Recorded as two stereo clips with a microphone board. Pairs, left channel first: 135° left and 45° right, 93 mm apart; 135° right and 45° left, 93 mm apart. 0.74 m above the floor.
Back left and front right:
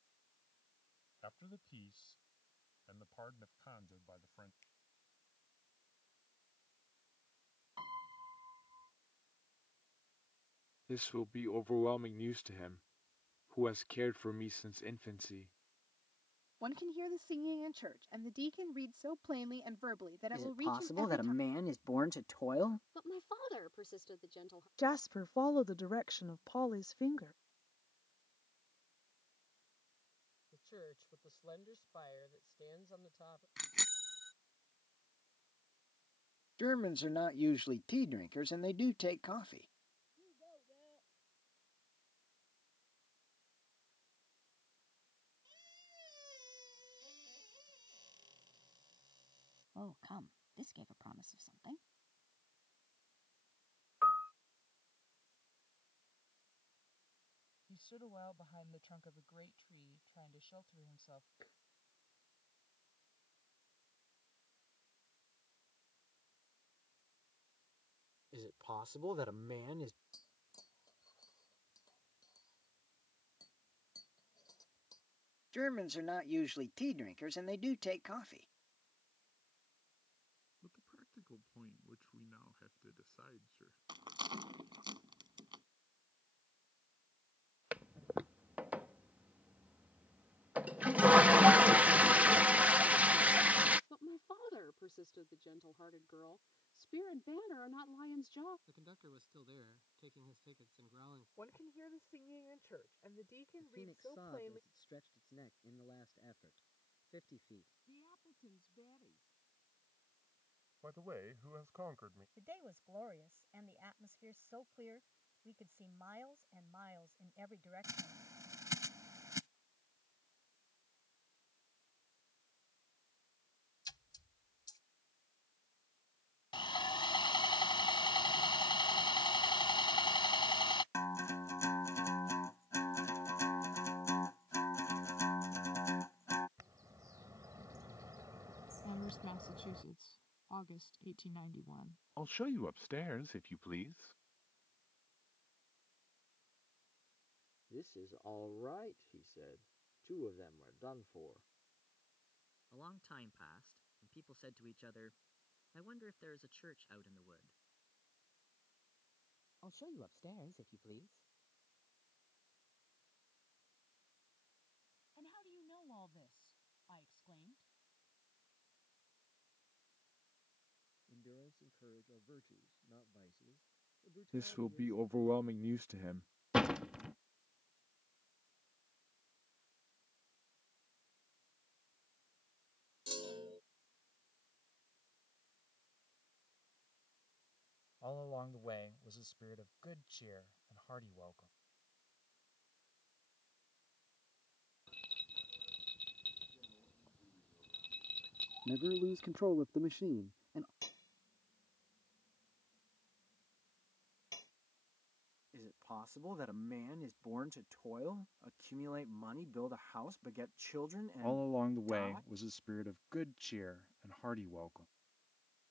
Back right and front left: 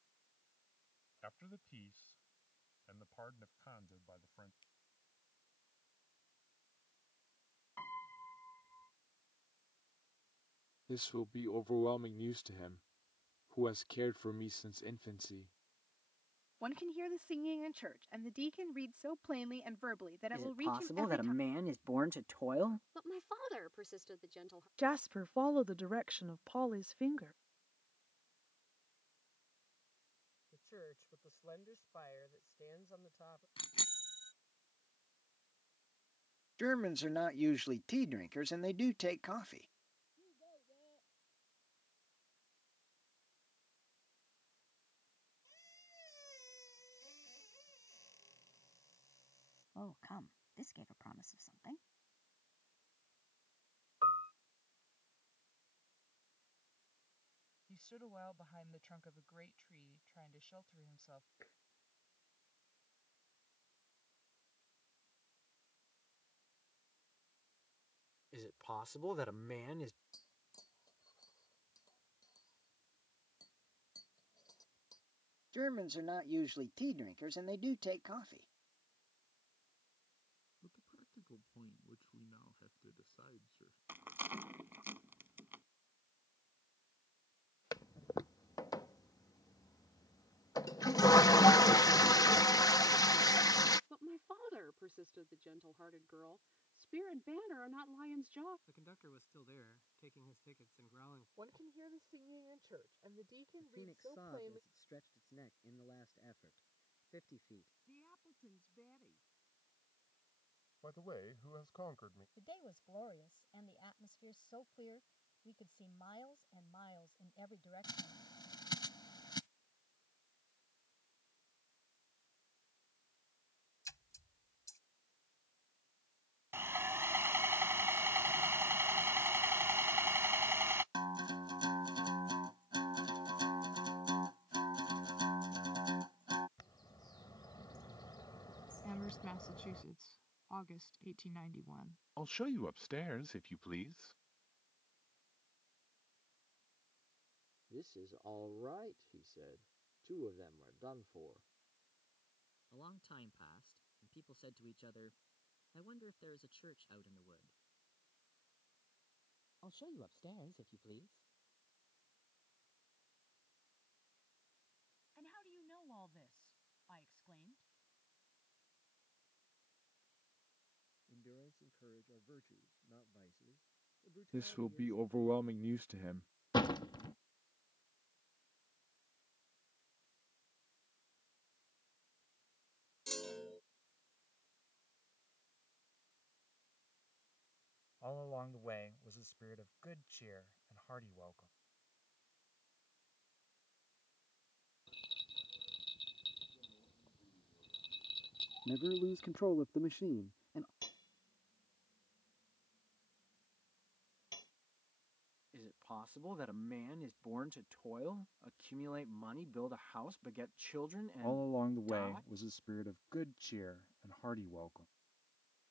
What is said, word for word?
After the peace and the pardon of Conde by the French This will be overwhelming news to him, who has cared for me since infancy. One can hear the singing in church, and the deacon reads so plainly and verbally that it will reach him every time. Is it possible that a man is born to toil? But my father, persisted the gentle... Jasper, follow the direction of Polly's finger. The church with the slender spire that stands on the top... Germans are not usually tea drinkers, and they do take coffee. Oh, come. This gave a promise of something. He stood a while behind the trunk of a great tree, trying to shelter himself. Is it possible that a man is... Germans are not usually tea drinkers, and they do take coffee. But the practical point which we now have to decide, sir. But my father, persisted the gentle-hearted girl, spear and banner are not lion's jaw. The conductor was still there, taking his tickets and growling. One can hear the singing in church, and the deacon the reads so plainly... as it stretched its neck in the last effort. Fifty feet. The Appletons vary. By the way, who has conquered me? The day was glorious, and the atmosphere so clear we could see miles and miles in every direction. Amherst, Massachusetts. August eighteen ninety-one. I'll show you upstairs, if you please. This is all right, he said. Two of them are done for. A long time passed, and people said to each other, I wonder if there is a church out in the wood. I'll show you upstairs, if you please. And how do you know all this? I exclaimed. Endurance and courage are virtues, not vices. This will be overwhelming news to him. All along the way was a spirit of good cheer and hearty welcome. Never lose control of the machine, and Is it possible that a man is born to toil, accumulate money, build a house, beget children, and all along the way die? Was a spirit of good cheer and hearty welcome.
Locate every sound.
1.2 s a man speaking: 145° left; by 4.5 s 175° right
4.6 s a finger snap: 165° right
7.8 s a piano: 70° right
10.9 s a man speaking: 155° right
16.6 s a woman speaking: 30° right
20.3 s a man speaking: 105° left
22.9 s a woman speaking: 130° left
24.8 s a woman speaking: 120° left
30.5 s a woman speaking: 170° left
33.6 s a bicycle bell: 135° right
36.6 s a man speaking: 135° left
40.2 s a child speaking: 140° right
45.5 s a squeak: 80° right
49.8 s a woman speaking: 75° right
54.0 s a piano: 30° left
57.7 s a woman speaking: 145° left
61.4 s tapping: 170° left
68.3 s a man speaking: 45° right
70.1 s tapping: straight behind
75.5 s a man speaking: 40° left
80.6 s a man speaking: 145° right
83.9 s a rattle: 20° right
87.7 s a toilet flushing: 110° right
93.9 s a woman speaking: 115° left
98.7 s a man speaking: 70° right
101.4 s a woman speaking: 80° left
103.6 s a man speaking: 175° left
107.9 s a woman speaking: 150° left
110.8 s a man speaking: 105° right
112.4 s a woman speaking: 110° right
117.8 s a bird: 95° right
123.8 s a splash: 175° left
126.5 s sawing: 110° left
130.9 s a guitar: 75° left
136.6 s a bird: 95° right
138.8 s a woman speaking: 145° left
142.2 s a man speaking: 160° left
147.7 s a man speaking: 80° left
152.7 s a man speaking: 150° right
159.6 s a man speaking: 175° right
165.2 s a woman speaking: 150° left
171.1 s a man speaking: 175° left
174.3 s a man speaking: 5° right
176.5 s a door slam: 125° right
183.1 s a clunk: 50° right
188.0 s a man speaking: 165° left
194.9 s a rattle: 150° right
198.7 s a man speaking: 85° right
200.8 s hammering: 175° right
205.5 s a man speaking: 15° right
211.2 s a man speaking: 140° right